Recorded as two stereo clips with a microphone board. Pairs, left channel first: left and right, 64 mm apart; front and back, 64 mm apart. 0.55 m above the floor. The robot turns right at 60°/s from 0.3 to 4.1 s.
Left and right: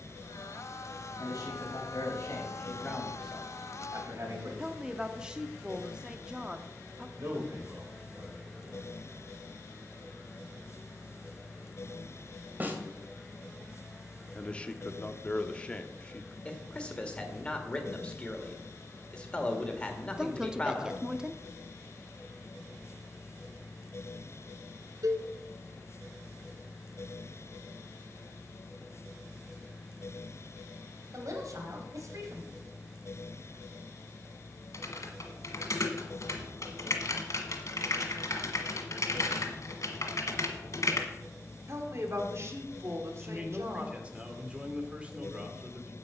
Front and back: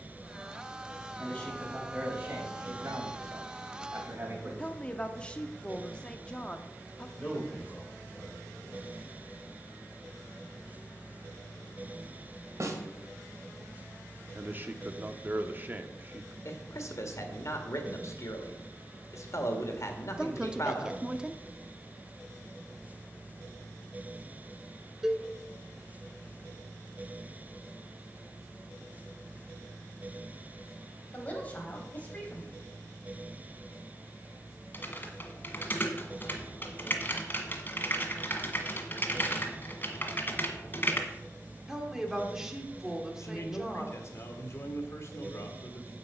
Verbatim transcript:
and the sheep was not very ashamed. She drowned herself after having preached. Tell me about the sheepfold of Saint John. How... No. And as she could not bear the shame, she... If Chrysippus had not written obscurely, this fellow would have had nothing Don't to be proud of. Don't go to bed yet, Morton. The little child is free from you. Tell me about the sheepfold of Saint John. She made no pretense now of enjoying the first snowdrops of her tea.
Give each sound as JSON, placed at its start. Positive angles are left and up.
{"t": 1.2, "sound": "a man speaking", "azimuth_deg": 65, "distance_m": 3.0}
{"t": 4.6, "sound": "a woman speaking", "azimuth_deg": -35, "distance_m": 0.6}
{"t": 7.2, "sound": "a man speaking", "azimuth_deg": -85, "distance_m": 2.0}
{"t": 12.6, "sound": "a snare drum", "azimuth_deg": -150, "distance_m": 1.8}
{"t": 14.3, "sound": "a man speaking", "azimuth_deg": 150, "distance_m": 0.8}
{"t": 16.4, "sound": "a man speaking", "azimuth_deg": 20, "distance_m": 1.8}
{"t": 20.2, "sound": "a woman speaking", "azimuth_deg": -130, "distance_m": 0.6}
{"t": 25.0, "sound": "a cowbell", "azimuth_deg": -100, "distance_m": 0.9}
{"t": 31.1, "sound": "a woman speaking", "azimuth_deg": -65, "distance_m": 3.0}
{"t": 34.7, "sound": "typing on a keyboard", "azimuth_deg": 60, "distance_m": 1.5}
{"t": 41.7, "sound": "a woman speaking", "azimuth_deg": -100, "distance_m": 1.8}
{"t": 43.2, "sound": "a man speaking", "azimuth_deg": -25, "distance_m": 1.9}